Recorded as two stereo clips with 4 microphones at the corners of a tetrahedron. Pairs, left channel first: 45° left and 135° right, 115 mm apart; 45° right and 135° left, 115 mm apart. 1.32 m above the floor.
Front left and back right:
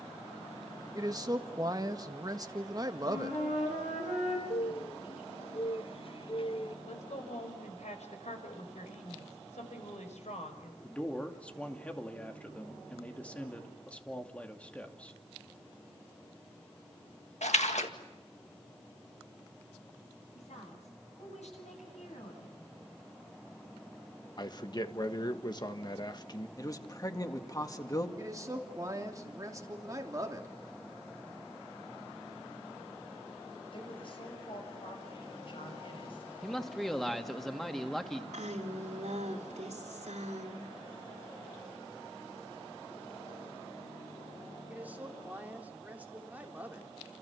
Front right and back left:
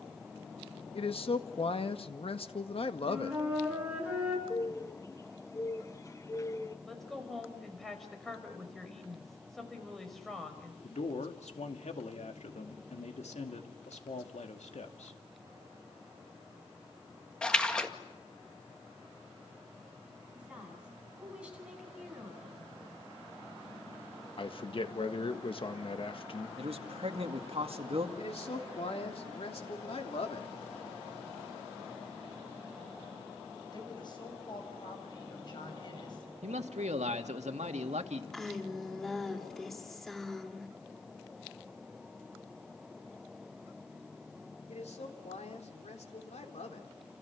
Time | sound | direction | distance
0.9 | a man speaking | 80° right | 1.4 m
3.0 | a flute | 55° left | 7.5 m
4.5 | a bird | 15° left | 1.1 m
6.9 | a woman speaking | 45° left | 5 m
10.8 | a man speaking | 35° right | 2.5 m
17.4 | a splash | 40° left | 2.0 m
20.4 | a woman speaking | 55° left | 9.5 m
24.4 | a man speaking | 5° right | 1.7 m
26.6 | a man speaking | 105° left | 2 m
28.2 | a man speaking | 75° right | 3 m
33.7 | a woman speaking | 5° left | 7 m
36.4 | a man speaking | 135° left | 2.0 m
38.3 | a woman speaking | 130° right | 3 m
44.7 | a man speaking | 60° right | 3 m